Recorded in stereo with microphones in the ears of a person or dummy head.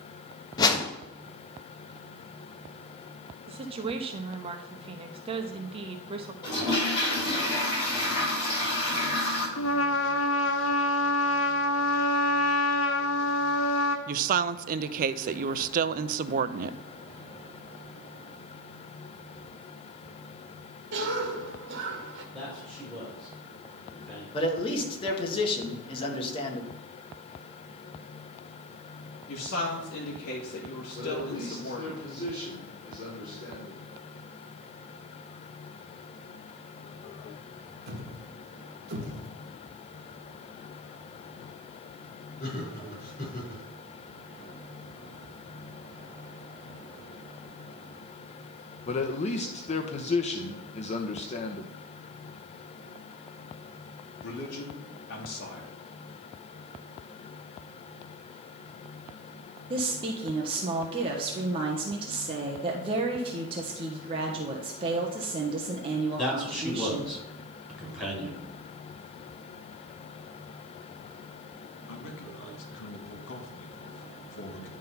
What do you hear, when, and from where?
0.6 s a whoosh: 25° left (ahead or behind), 1.2 m
3.5 s a woman speaking: 30° right (ahead or behind), 0.8 m
6.4 s a toilet flushing: 30° left (ahead or behind), 5.5 m
9.6 s a trumpet: 75° left (ahead or behind), 1.4 m
14.1 s a woman speaking: 45° right (ahead or behind), 0.5 m
20.9 s a cough: 70° right (ahead or behind), 1.7 m
22.3 s a man speaking: 5° left (ahead or behind), 3.5 m
24.3 s a man speaking: 30° left (ahead or behind), 1.8 m
29.3 s a woman speaking: 55° left (ahead or behind), 1.5 m
30.9 s a man speaking: 35° left (ahead or behind), 3.5 m
37.9 s a thud: 50° right (ahead or behind), 1.4 m
42.4 s laughter: 45° left (ahead or behind), 4 m
48.9 s a man speaking: 35° left (ahead or behind), 0.9 m
54.2 s a man speaking: 55° left (ahead or behind), 1.8 m
59.7 s a woman speaking: 30° right (ahead or behind), 1.2 m
66.2 s a man speaking: centre (ahead or behind), 4 m
71.9 s a man speaking: 70° left (ahead or behind), 2 m